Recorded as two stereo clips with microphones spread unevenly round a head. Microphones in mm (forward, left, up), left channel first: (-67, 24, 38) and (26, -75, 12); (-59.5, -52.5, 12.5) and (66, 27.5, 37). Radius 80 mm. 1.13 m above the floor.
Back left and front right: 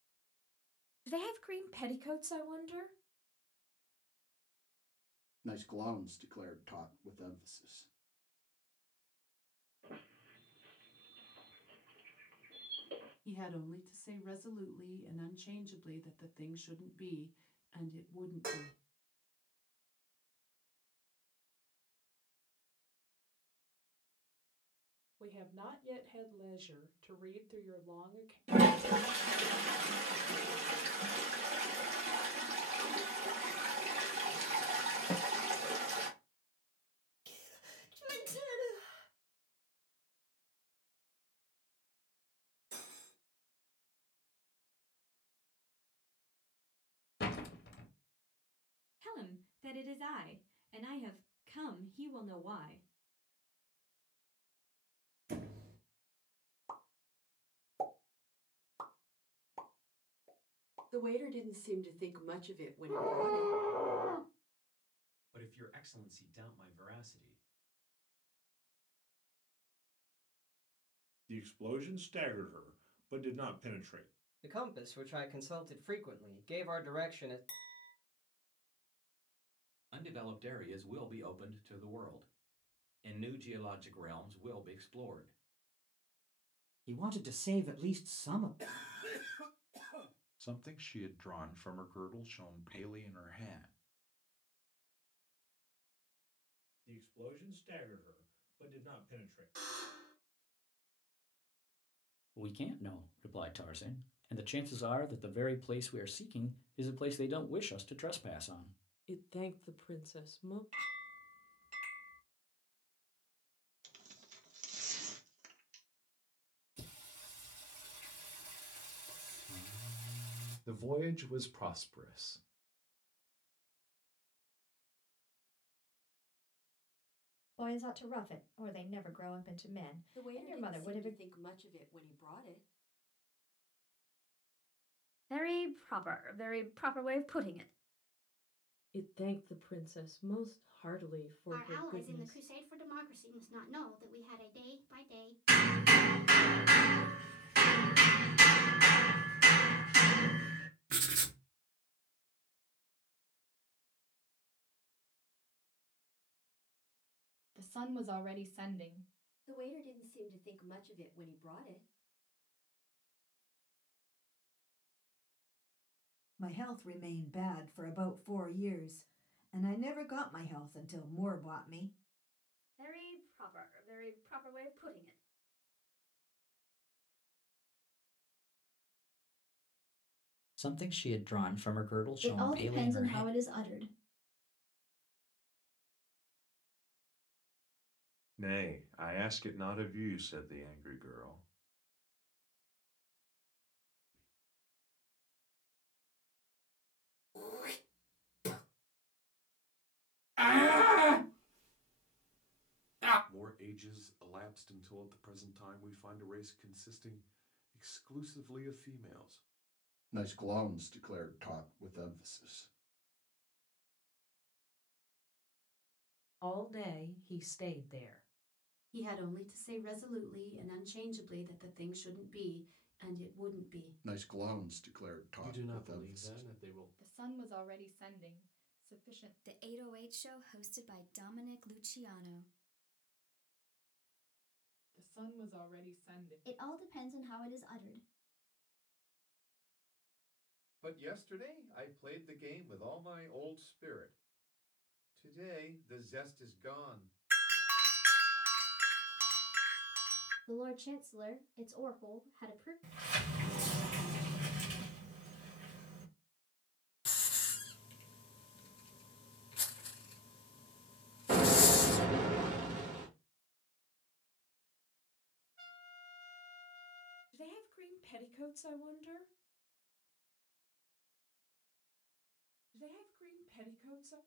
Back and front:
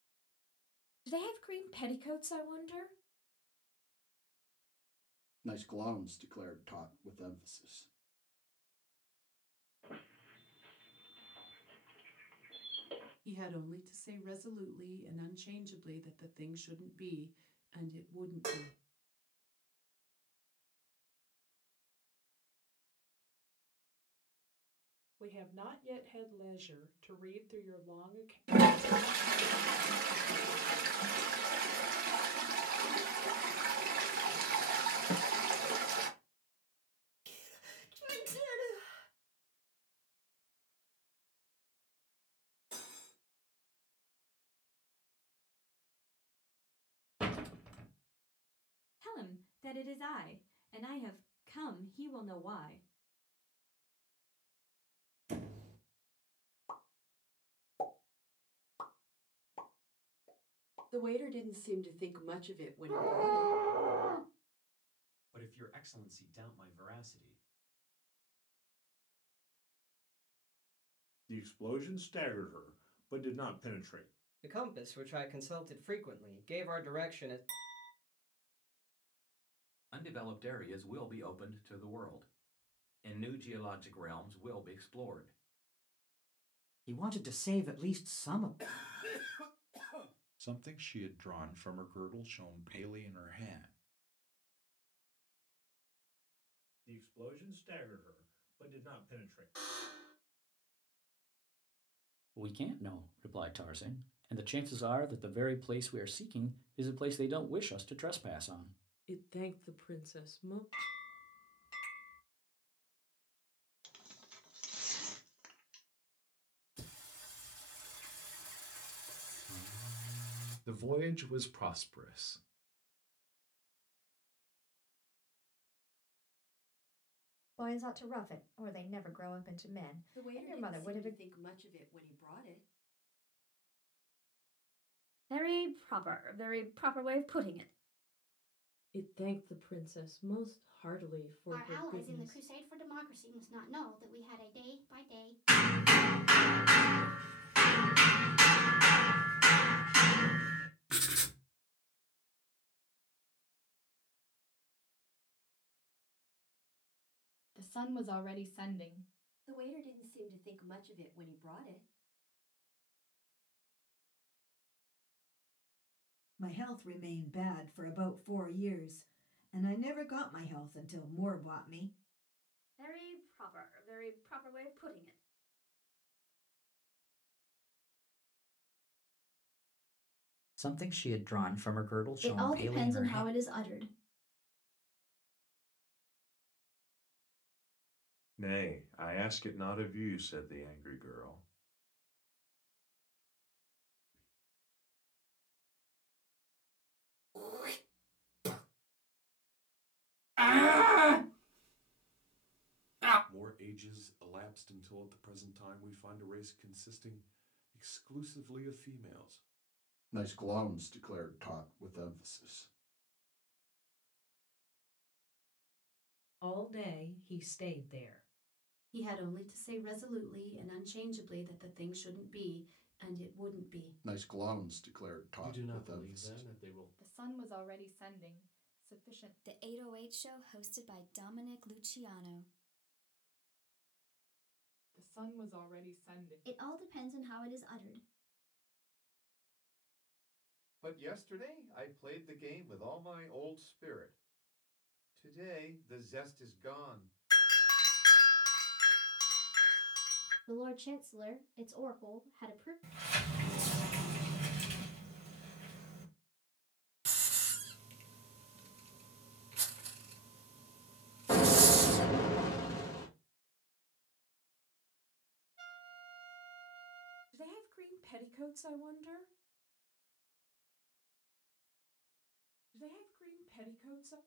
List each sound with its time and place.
1.1 s a woman speaking: 145° right, 0.5 m; by 3.0 s 90° right, 1.3 m
5.4 s a man speaking: 25° right, 2.5 m
9.8 s a squeak: 50° right, 1.3 m
13.2 s a woman speaking: 50° left, 0.9 m
18.4 s dishes clattering: 10° right, 0.9 m
25.2 s a woman speaking: 10° right, 1.0 m
28.5 s a toilet flushing: straight ahead, 0.7 m
35.1 s a snare drum: straight behind, 0.8 m
37.2 s a sneeze: 5° right, 1.1 m
42.7 s cutlery clinking: 50° right, 2 m
47.2 s a door slam: 110° left, 0.6 m
49.0 s a woman speaking: 75° right, 1.7 m
55.3 s a squeak: 10° right, 0.6 m
56.7 s a pop: 100° right, 1.1 m
60.9 s a woman speaking: 25° right, 1.4 m
62.9 s a scream: 45° left, 0.7 m
65.3 s a man speaking: 40° right, 2.5 m
71.3 s a man speaking: 80° right, 0.9 m
74.4 s a man speaking: straight ahead, 1.2 m
77.5 s a clink: 80° left, 0.7 m
79.9 s a man speaking: 75° right, 1.2 m
86.9 s a woman speaking: 65° right, 0.6 m
88.6 s a cough: 60° right, 0.8 m
90.4 s a man speaking: 40° left, 0.5 m
96.9 s a man speaking: 45° right, 2 m
99.5 s a buzzer: 65° right, 2.5 m
102.4 s a man speaking: 90° left, 0.5 m
109.1 s a woman speaking: 175° right, 0.5 m
110.7 s a clink: 80° right, 1.6 m
113.8 s tearing paper: 55° right, 0.8 m
116.8 s singing: 70° right, 2.5 m
120.7 s a man speaking: 20° left, 0.7 m
127.6 s a woman speaking: 165° left, 0.8 m
130.2 s a woman speaking: 175° right, 0.9 m
135.3 s a woman speaking: 10° left, 0.5 m
138.9 s a woman speaking: straight behind, 0.6 m
141.5 s a woman speaking: 30° right, 1.7 m
145.5 s hammering: 45° right, 2 m
150.9 s writing: 40° right, 0.8 m
157.6 s a woman speaking: 90° right, 1.4 m
159.5 s a woman speaking: 105° left, 0.8 m
166.4 s a woman speaking: 160° right, 1.1 m
172.8 s a woman speaking: 65° right, 1.6 m
180.6 s a man speaking: 170° left, 0.6 m
182.2 s a woman speaking: 60° right, 1.2 m
188.4 s a man speaking: 90° right, 0.8 m
194.1 s whispering: 70° right, 0.9 m
197.3 s throat clearing: 95° left, 0.7 m
200.4 s a shout: 20° right, 1.5 m
203.3 s a man speaking: 20° left, 0.7 m
210.1 s a man speaking: 45° right, 1.3 m
216.4 s a woman speaking: 155° right, 1.0 m
218.9 s a woman speaking: 35° right, 2.5 m
224.0 s a man speaking: 30° right, 0.7 m
225.4 s a man speaking: 90° right, 1.1 m
227.0 s a woman speaking: 45° right, 0.9 m
229.4 s a woman speaking: 25° right, 0.6 m
234.9 s a woman speaking: 45° right, 1.8 m
236.4 s a woman speaking: 55° left, 0.9 m
240.8 s a man speaking: 30° right, 2 m
247.3 s a doorbell: 105° right, 0.6 m
250.5 s a woman speaking: 25° right, 2.0 m
252.8 s a sliding door: 20° right, 1.2 m
257.1 s a hiss: 75° left, 0.8 m
261.3 s an explosion: 80° right, 1.2 m
265.6 s a trumpet: 25° right, 2.5 m
267.3 s a woman speaking: 105° left, 0.7 m
272.7 s a woman speaking: 70° right, 1.2 m